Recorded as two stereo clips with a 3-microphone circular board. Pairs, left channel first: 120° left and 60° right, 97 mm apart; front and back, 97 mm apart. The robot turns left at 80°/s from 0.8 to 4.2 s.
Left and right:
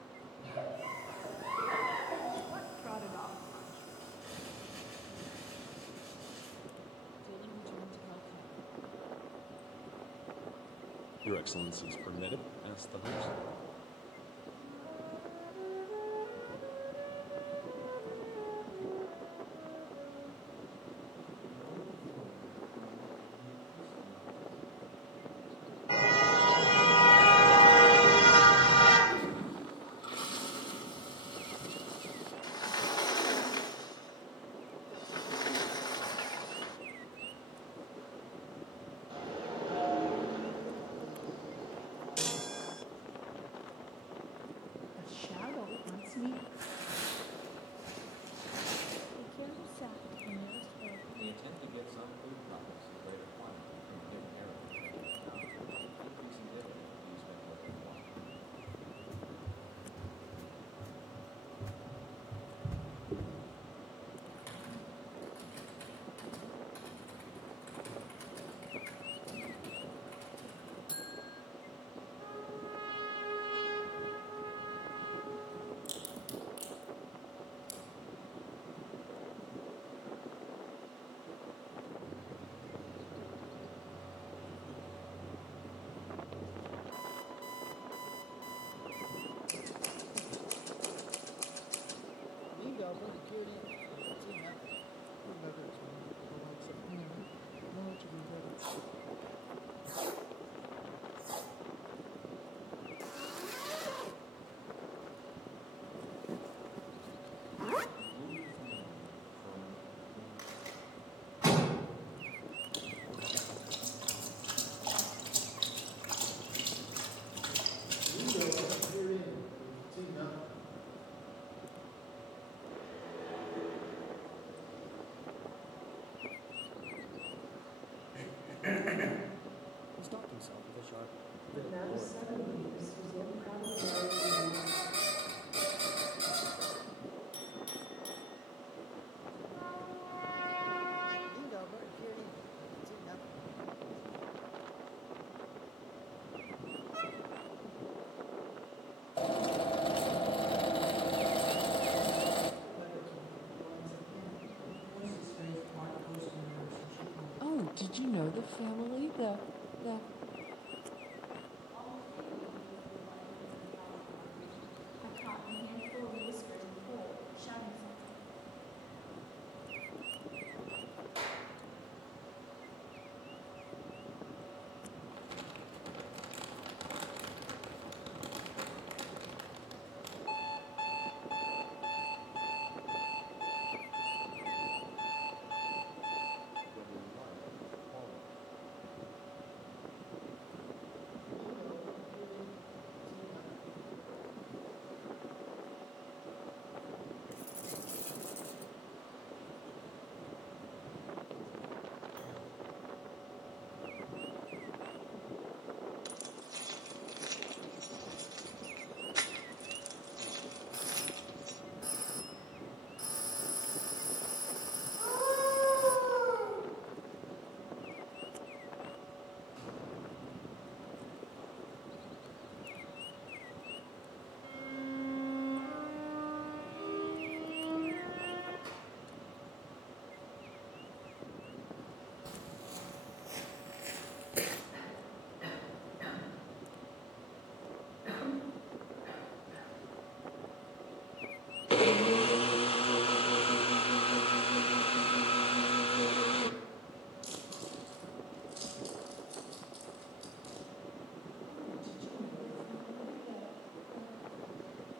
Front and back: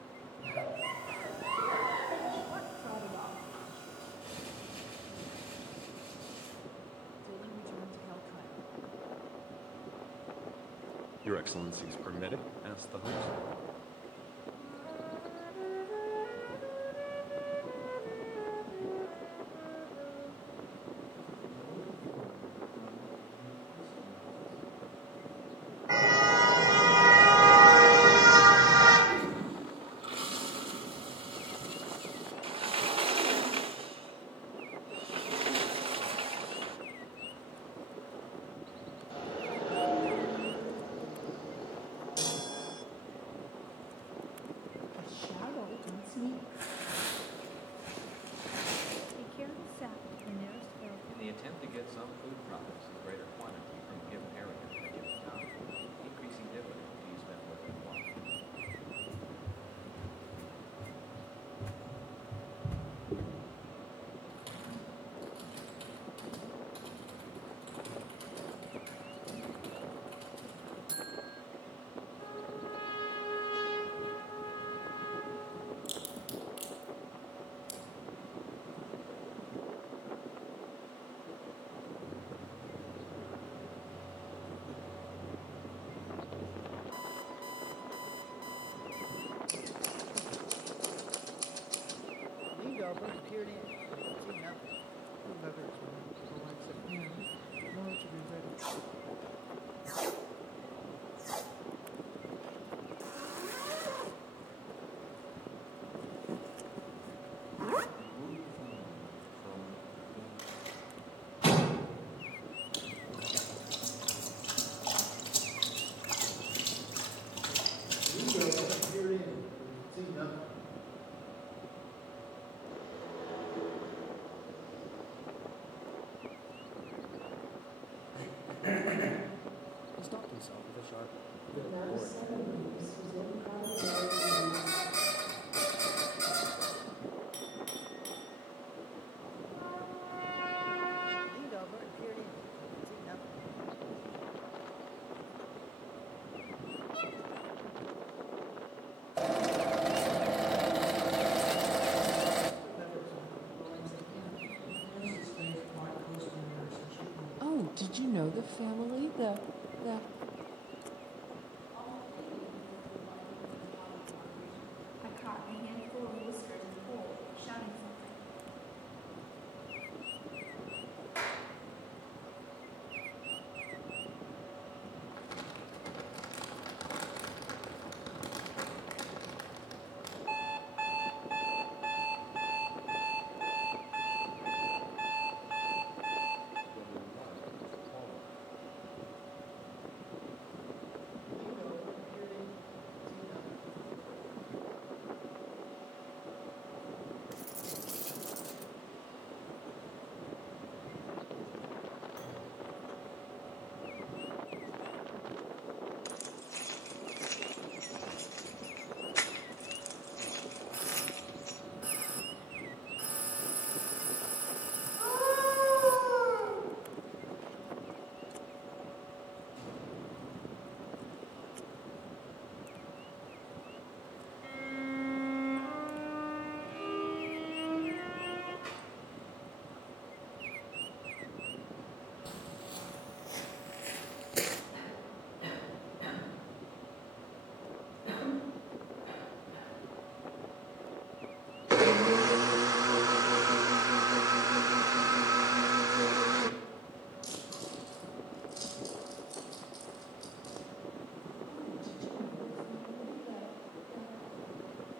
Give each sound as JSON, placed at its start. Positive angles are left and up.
{"t": 0.4, "sound": "a giggle", "azimuth_deg": -65, "distance_m": 4.5}
{"t": 2.5, "sound": "a woman speaking", "azimuth_deg": -115, "distance_m": 1.7}
{"t": 4.0, "sound": "crumpling", "azimuth_deg": 45, "distance_m": 9.5}
{"t": 7.2, "sound": "a woman speaking", "azimuth_deg": 110, "distance_m": 1.3}
{"t": 11.2, "sound": "a man speaking", "azimuth_deg": 105, "distance_m": 0.5}
{"t": 13.1, "sound": "an explosion", "azimuth_deg": 25, "distance_m": 5.5}
{"t": 14.6, "sound": "a flute", "azimuth_deg": -80, "distance_m": 0.9}
{"t": 21.5, "sound": "a man speaking", "azimuth_deg": -40, "distance_m": 2.5}
{"t": 25.9, "sound": "a car horn", "azimuth_deg": 130, "distance_m": 3.0}
{"t": 29.1, "sound": "a toilet flushing", "azimuth_deg": 160, "distance_m": 1.6}
{"t": 32.4, "sound": "a sliding door", "azimuth_deg": 165, "distance_m": 0.5}
{"t": 39.1, "sound": "a whoosh", "azimuth_deg": -25, "distance_m": 3.5}
{"t": 42.2, "sound": "a chime", "azimuth_deg": 35, "distance_m": 0.5}
{"t": 45.0, "sound": "a woman speaking", "azimuth_deg": 35, "distance_m": 1.0}
{"t": 46.5, "sound": "tearing paper", "azimuth_deg": -115, "distance_m": 4.5}
{"t": 49.2, "sound": "a woman speaking", "azimuth_deg": 75, "distance_m": 0.8}
{"t": 51.1, "sound": "a man speaking", "azimuth_deg": -85, "distance_m": 1.8}
{"t": 57.7, "sound": "a cupboard door", "azimuth_deg": -50, "distance_m": 1.2}
{"t": 64.3, "sound": "typing on a keyboard", "azimuth_deg": -175, "distance_m": 4.0}
{"t": 70.9, "sound": "a buzzer", "azimuth_deg": 150, "distance_m": 0.7}
{"t": 72.2, "sound": "a trumpet", "azimuth_deg": -30, "distance_m": 3.0}
{"t": 75.8, "sound": "a crack", "azimuth_deg": -10, "distance_m": 2.0}
{"t": 82.0, "sound": "footsteps", "azimuth_deg": -70, "distance_m": 4.0}
{"t": 86.9, "sound": "an alarm clock", "azimuth_deg": 150, "distance_m": 1.8}
{"t": 89.5, "sound": "scissors", "azimuth_deg": 165, "distance_m": 1.3}
{"t": 92.5, "sound": "a man speaking", "azimuth_deg": 105, "distance_m": 0.9}
{"t": 95.2, "sound": "a woman speaking", "azimuth_deg": 110, "distance_m": 0.7}
{"t": 98.6, "sound": "tape being pulled", "azimuth_deg": -85, "distance_m": 1.4}
{"t": 103.0, "sound": "a zipper", "azimuth_deg": -145, "distance_m": 0.6}
{"t": 108.0, "sound": "a man speaking", "azimuth_deg": -100, "distance_m": 2.5}
{"t": 110.4, "sound": "a rattle", "azimuth_deg": -5, "distance_m": 7.0}
{"t": 112.7, "sound": "a splash", "azimuth_deg": -30, "distance_m": 1.7}
{"t": 118.0, "sound": "a man speaking", "azimuth_deg": 65, "distance_m": 3.5}
{"t": 122.7, "sound": "a whoosh", "azimuth_deg": 45, "distance_m": 4.5}
{"t": 128.2, "sound": "throat clearing", "azimuth_deg": 35, "distance_m": 4.0}
{"t": 130.0, "sound": "a man speaking", "azimuth_deg": -35, "distance_m": 0.8}
{"t": 131.5, "sound": "a woman speaking", "azimuth_deg": -145, "distance_m": 5.5}
{"t": 133.6, "sound": "a squeak", "azimuth_deg": -60, "distance_m": 5.5}
{"t": 137.3, "sound": "a clink", "azimuth_deg": -90, "distance_m": 5.0}
{"t": 139.5, "sound": "a trumpet", "azimuth_deg": 170, "distance_m": 4.5}
{"t": 141.3, "sound": "a man speaking", "azimuth_deg": 65, "distance_m": 0.7}
{"t": 146.9, "sound": "a violin", "azimuth_deg": 0, "distance_m": 0.8}
{"t": 149.2, "sound": "a drill", "azimuth_deg": 95, "distance_m": 0.9}
{"t": 152.6, "sound": "a woman speaking", "azimuth_deg": -65, "distance_m": 4.5}
{"t": 154.7, "sound": "a woman speaking", "azimuth_deg": 5, "distance_m": 9.0}
{"t": 157.4, "sound": "a woman speaking", "azimuth_deg": 145, "distance_m": 0.5}
{"t": 161.7, "sound": "a woman speaking", "azimuth_deg": 25, "distance_m": 9.5}
{"t": 165.0, "sound": "a woman speaking", "azimuth_deg": 70, "distance_m": 3.0}
{"t": 171.2, "sound": "a clap", "azimuth_deg": -70, "distance_m": 3.5}
{"t": 175.1, "sound": "crumpling", "azimuth_deg": -45, "distance_m": 1.6}
{"t": 180.3, "sound": "an alarm clock", "azimuth_deg": 115, "distance_m": 1.0}
{"t": 186.7, "sound": "a man speaking", "azimuth_deg": -15, "distance_m": 1.3}
{"t": 191.3, "sound": "a man speaking", "azimuth_deg": -80, "distance_m": 6.0}
{"t": 197.3, "sound": "a dropped coin", "azimuth_deg": 95, "distance_m": 0.7}
{"t": 202.2, "sound": "a clunk", "azimuth_deg": 45, "distance_m": 3.5}
{"t": 206.1, "sound": "keys jangling", "azimuth_deg": -45, "distance_m": 0.7}
{"t": 210.7, "sound": "a doorbell", "azimuth_deg": 110, "distance_m": 0.9}
{"t": 215.0, "sound": "a scream", "azimuth_deg": -85, "distance_m": 8.0}
{"t": 219.6, "sound": "an explosion", "azimuth_deg": 25, "distance_m": 7.0}
{"t": 224.4, "sound": "a violin", "azimuth_deg": -95, "distance_m": 3.5}
{"t": 228.7, "sound": "a clap", "azimuth_deg": -100, "distance_m": 4.5}
{"t": 232.2, "sound": "footsteps", "azimuth_deg": -15, "distance_m": 2.5}
{"t": 234.7, "sound": "a cough", "azimuth_deg": 15, "distance_m": 8.5}
{"t": 241.7, "sound": "a blender", "azimuth_deg": 125, "distance_m": 0.7}
{"t": 247.2, "sound": "chewing", "azimuth_deg": -45, "distance_m": 3.5}
{"t": 251.5, "sound": "a woman speaking", "azimuth_deg": -45, "distance_m": 5.0}